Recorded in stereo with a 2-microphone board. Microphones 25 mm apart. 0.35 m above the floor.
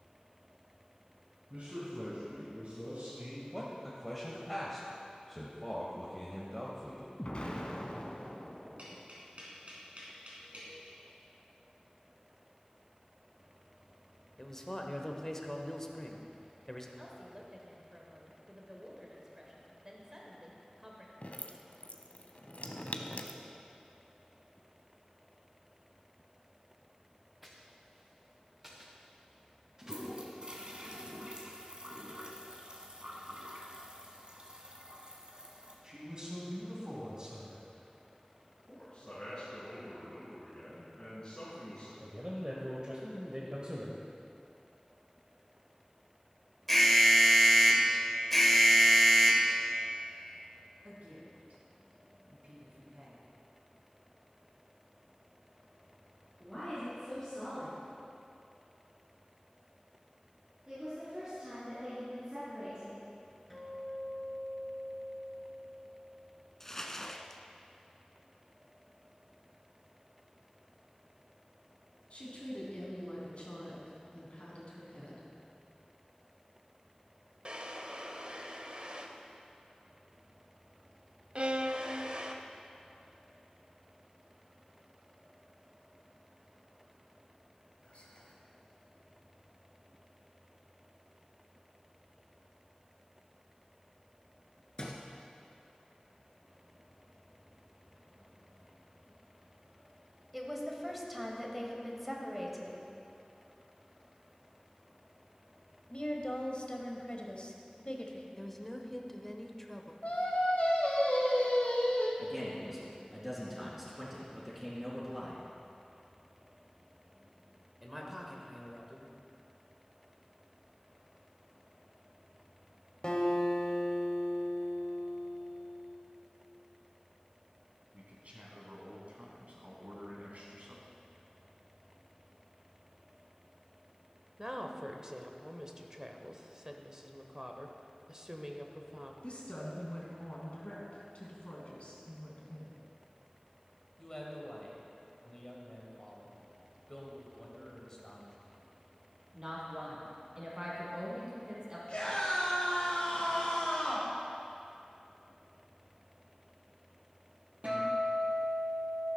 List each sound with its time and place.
1.5 s a man speaking: 60° right (ahead or behind), 3.5 m; by 3.4 s 70° right (ahead or behind), 4 m
3.5 s a man speaking: 5° left (ahead or behind), 1.3 m
7.2 s an explosion: 40° left (ahead or behind), 1.3 m
8.8 s tapping: 60° right (ahead or behind), 3.5 m
14.4 s a man speaking: 25° left (ahead or behind), 1.0 m
17.0 s a woman speaking: 20° right (ahead or behind), 1.3 m
21.2 s dripping: 65° left (ahead or behind), 0.8 m
27.4 s footsteps: centre (ahead or behind), 2 m; by 30.8 s 25° right (ahead or behind), 4 m
29.8 s a toilet flushing: 45° right (ahead or behind), 1.7 m
35.8 s a man speaking: 25° right (ahead or behind), 3 m
38.6 s a man speaking: 30° left (ahead or behind), 3.5 m
42.0 s a man speaking: 35° right (ahead or behind), 1.3 m
46.7 s an alarm: 10° left (ahead or behind), 1.5 m
50.8 s a woman speaking: 70° right (ahead or behind), 4 m
56.4 s a woman speaking: 5° left (ahead or behind), 4.5 m
60.7 s a woman speaking: 30° right (ahead or behind), 4 m
63.5 s a guitar: 5° right (ahead or behind), 2.5 m
66.6 s crumpling: 15° left (ahead or behind), 0.7 m
72.1 s a woman speaking: 50° left (ahead or behind), 3.5 m
77.5 s a drawer: 40° right (ahead or behind), 0.8 m
81.3 s a violin: 45° right (ahead or behind), 0.5 m
87.8 s whispering: 55° left (ahead or behind), 2 m
94.8 s a thud: 30° left (ahead or behind), 1.7 m
100.3 s a woman speaking: 5° right (ahead or behind), 1.6 m
105.9 s a woman speaking: 50° left (ahead or behind), 1.2 m
108.4 s a woman speaking: 15° left (ahead or behind), 0.9 m
110.0 s singing: 65° left (ahead or behind), 2 m
112.2 s a man speaking: 5° right (ahead or behind), 4 m
117.8 s a man speaking: 10° right (ahead or behind), 1.4 m
123.0 s a guitar: 40° left (ahead or behind), 1.5 m
127.9 s a man speaking: 65° right (ahead or behind), 2.5 m
134.4 s a woman speaking: 25° right (ahead or behind), 0.9 m
139.2 s a woman speaking: 55° left (ahead or behind), 2.5 m
144.0 s a man speaking: 20° left (ahead or behind), 2 m
149.3 s a woman speaking: 30° right (ahead or behind), 3.5 m
151.9 s a scream: 45° left (ahead or behind), 2 m
157.6 s a guitar: 55° right (ahead or behind), 4 m